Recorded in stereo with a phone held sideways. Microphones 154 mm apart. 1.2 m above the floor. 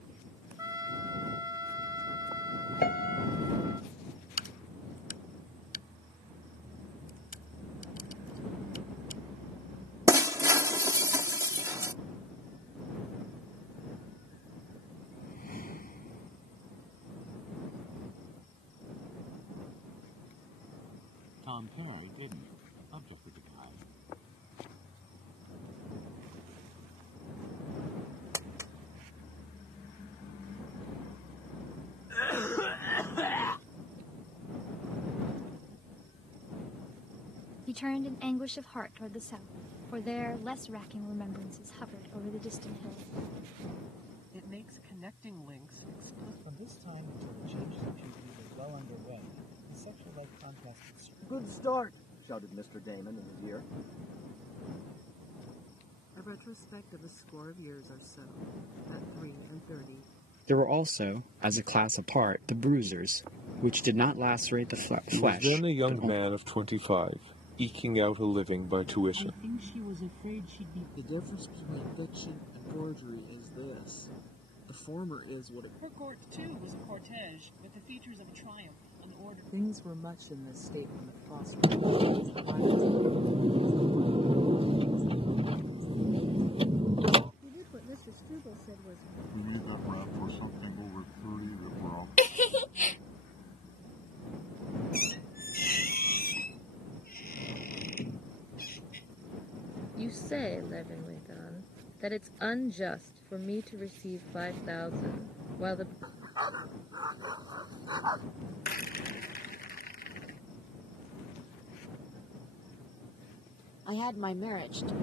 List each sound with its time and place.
0.6 s a trumpet: 25° right (ahead or behind)
2.8 s a piano: 75° left (ahead or behind)
4.4 s a crack: 65° left (ahead or behind)
10.1 s breaking glass: 20° right (ahead or behind)
15.2 s a whoosh: 65° left (ahead or behind)
21.4 s a man speaking: 35° right (ahead or behind)
28.3 s crumpling: 20° right (ahead or behind)
32.1 s a cough: 15° left (ahead or behind)
37.7 s a woman speaking: 5° left (ahead or behind)
44.3 s a man speaking: 10° right (ahead or behind)
46.5 s a man speaking: 45° right (ahead or behind)
51.2 s a man speaking: 25° left (ahead or behind)
56.2 s a woman speaking: 20° left (ahead or behind)
60.5 s a man speaking: 60° right (ahead or behind)
65.1 s a man speaking: 35° right (ahead or behind)
69.2 s a man speaking: 45° right (ahead or behind)
71.0 s a woman speaking: 30° left (ahead or behind)
75.8 s a woman speaking: 50° right (ahead or behind)
79.5 s a woman speaking: 20° right (ahead or behind)
81.6 s a sliding door: 35° right (ahead or behind)
87.4 s a woman speaking: 20° right (ahead or behind)
89.3 s a man speaking: 30° left (ahead or behind)
92.2 s a giggle: 50° left (ahead or behind)
94.9 s a squeak: 70° left (ahead or behind)
100.0 s a woman speaking: 5° left (ahead or behind)
106.0 s a dog barking: 25° right (ahead or behind)
108.7 s a rattle: 70° left (ahead or behind)
113.9 s a woman speaking: 35° left (ahead or behind)